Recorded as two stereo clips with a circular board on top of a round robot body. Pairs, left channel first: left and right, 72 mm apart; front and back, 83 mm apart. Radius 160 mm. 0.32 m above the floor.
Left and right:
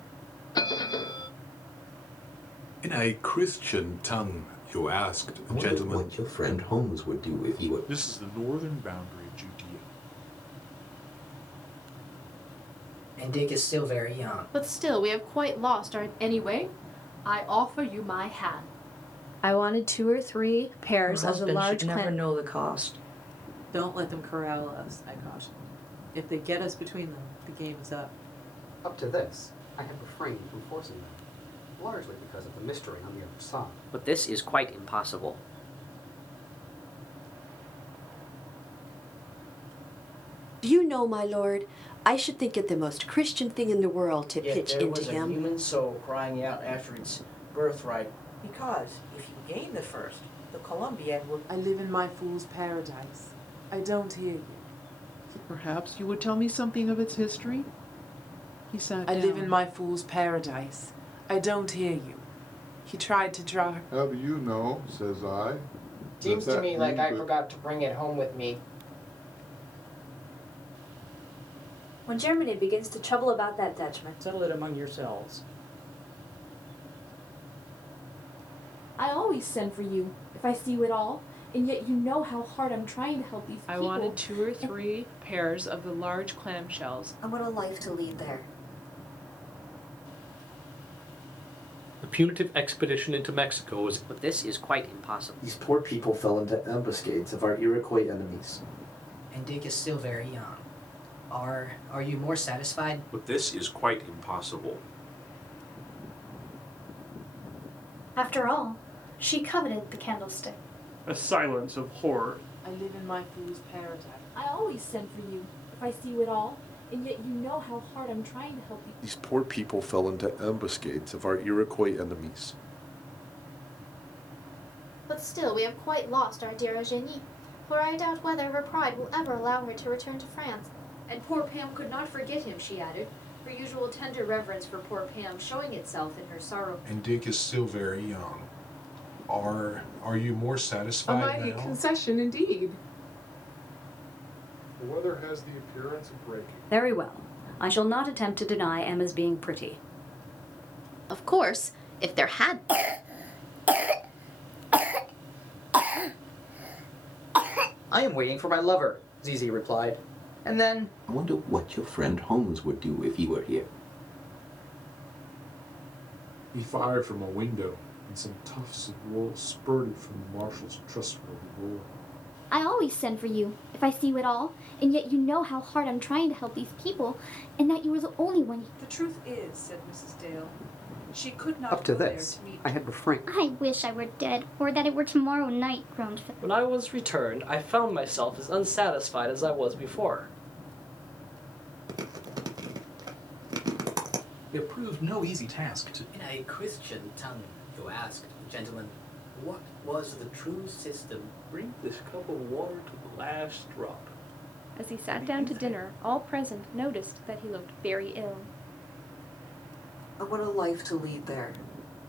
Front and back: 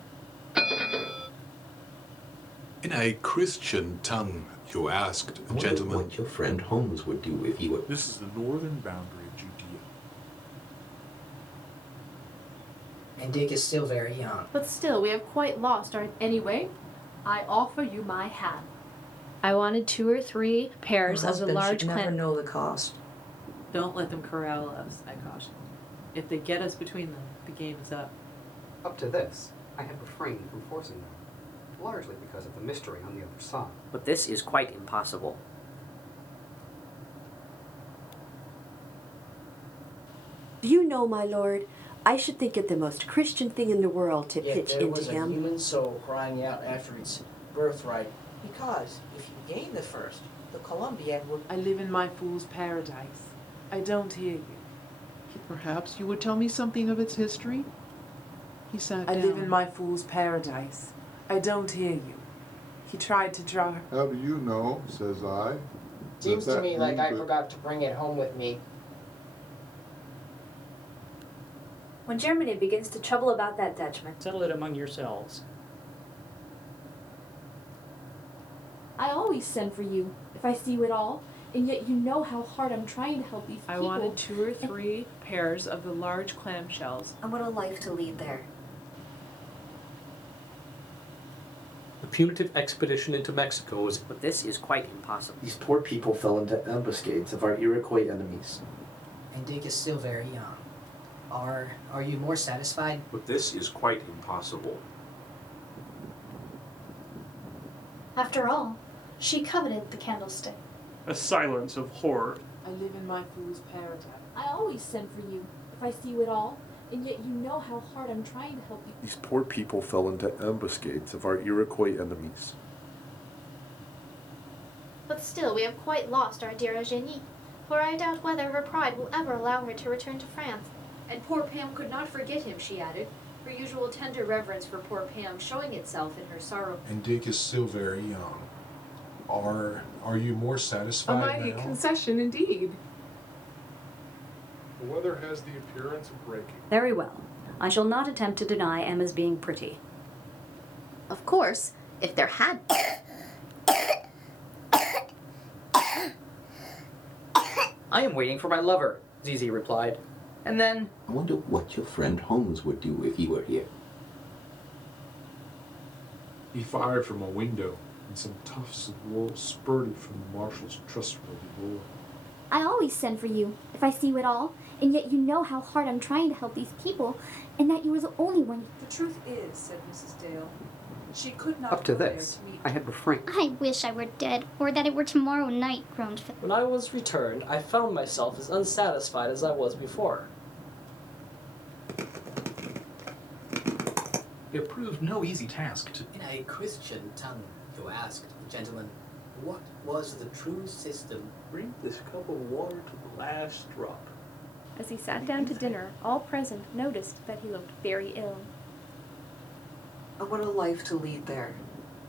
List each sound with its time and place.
0.6 s a bell: 95° left, 0.6 m
2.8 s a man speaking: 90° left, 1.2 m
5.5 s a man speaking: 60° left, 3 m
7.9 s a man speaking: 150° right, 1.0 m
13.2 s a man speaking: 35° left, 2 m
14.5 s a woman speaking: 165° right, 1.2 m
16.2 s a woman speaking: 20° left, 1.4 m
19.4 s a woman speaking: 65° left, 1.0 m
21.1 s a woman speaking: 25° right, 1.5 m
23.7 s a woman speaking: 60° right, 1.1 m
28.8 s a man speaking: 65° left, 3 m
33.9 s a man speaking: 35° left, 1.0 m
40.6 s a woman speaking: 175° right, 1.0 m
44.4 s a man speaking: 15° left, 2 m
48.4 s a woman speaking: 30° left, 2 m
51.5 s a woman speaking: 70° right, 1.2 m
55.5 s a woman speaking: 55° left, 0.9 m
59.1 s a woman speaking: 5° right, 1.4 m
63.9 s a man speaking: 150° right, 1.2 m
66.2 s a woman speaking: 15° left, 2.5 m
72.1 s a woman speaking: 60° left, 3 m
74.2 s a man speaking: 95° right, 1.4 m
79.0 s a woman speaking: 45° left, 1.2 m
83.7 s a woman speaking: 40° right, 1.0 m
87.2 s a woman speaking: 70° left, 2.5 m
92.0 s a man speaking: 25° right, 1.2 m
94.1 s a man speaking: 30° right, 1.0 m
95.4 s a man speaking: 110° left, 1.8 m
99.3 s a man speaking: 165° left, 2.0 m
103.1 s a man speaking: straight ahead, 1.8 m
108.2 s a woman speaking: 25° left, 2.5 m
111.1 s a man speaking: 110° right, 1.4 m
112.6 s a woman speaking: 15° left, 2.5 m
114.3 s a woman speaking: 30° left, 2 m
119.0 s a man speaking: 10° left, 0.9 m
125.1 s a woman speaking: 75° left, 1.9 m
131.1 s a woman speaking: 135° left, 2.5 m
136.8 s a man speaking: 10° left, 3 m
141.1 s a woman speaking: 55° left, 1.5 m
144.8 s a man speaking: 85° left, 2.5 m
146.7 s a woman speaking: 135° left, 1.1 m
151.1 s a woman speaking: 10° left, 1.2 m
152.7 s a cough: 80° right, 1.0 m
157.9 s a man speaking: 60° left, 1.3 m
161.1 s a man speaking: 10° right, 2.5 m
166.5 s a man speaking: 85° right, 1.6 m
172.5 s a woman speaking: 150° left, 0.9 m
178.8 s a woman speaking: 165° left, 2 m
181.7 s a man speaking: 55° left, 1.0 m
183.3 s a woman speaking: 90° right, 0.9 m
186.4 s a man speaking: 20° right, 1.3 m
191.9 s chewing: 120° right, 0.6 m
194.5 s a man speaking: 75° right, 1.9 m
196.1 s a man speaking: 155° left, 2 m
201.5 s a man speaking: 35° right, 1.9 m
204.8 s a woman speaking: 40° right, 0.9 m
210.2 s a woman speaking: 70° left, 2.5 m